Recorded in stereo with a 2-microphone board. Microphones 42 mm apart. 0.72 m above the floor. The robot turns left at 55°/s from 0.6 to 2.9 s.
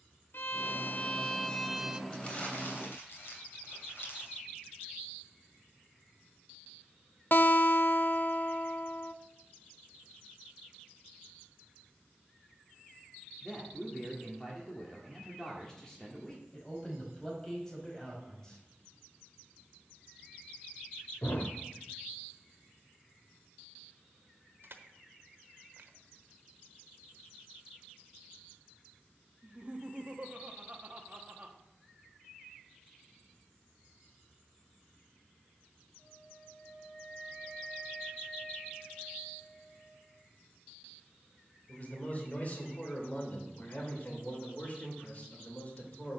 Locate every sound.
0.3 s a violin: 60° left, 0.7 m; by 2.0 s 15° right, 0.7 m
2.1 s crumpling: 20° left (ahead or behind), 2.5 m; by 4.4 s 65° left (ahead or behind), 2.5 m
7.3 s a guitar: 55° left (ahead or behind), 0.6 m
13.4 s a man speaking: 15° left (ahead or behind), 1.6 m
16.5 s a man speaking: 10° left (ahead or behind), 4.5 m
21.2 s a thud: 65° left (ahead or behind), 1.3 m
24.6 s crushing: 65° right (ahead or behind), 1.0 m
29.4 s laughter: 35° right (ahead or behind), 1.2 m
36.0 s a flute: 35° left (ahead or behind), 5.5 m
41.7 s a man speaking: 35° left (ahead or behind), 3 m